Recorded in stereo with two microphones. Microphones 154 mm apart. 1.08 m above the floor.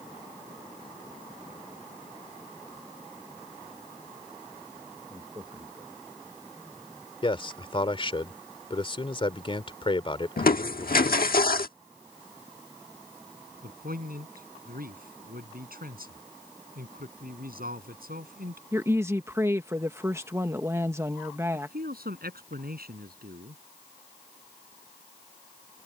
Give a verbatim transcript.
Yes, I thought I should, but as soon as I began to pray about it, I realized the poignant grief would be transient and quickly resolve itself into... You're easy prey for the first one that lands on your back. I feel some explanation is due.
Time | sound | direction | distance
5.1 | a man speaking | 25° right (ahead or behind) | ?
7.2 | a man speaking | 35° left (ahead or behind) | ?
10.4 | crushing | 70° left (ahead or behind) | ?
13.6 | a man speaking | 75° right (ahead or behind) | ?
18.7 | a woman speaking | 15° right (ahead or behind) | ?
21.5 | a man speaking | 75° right (ahead or behind) | ?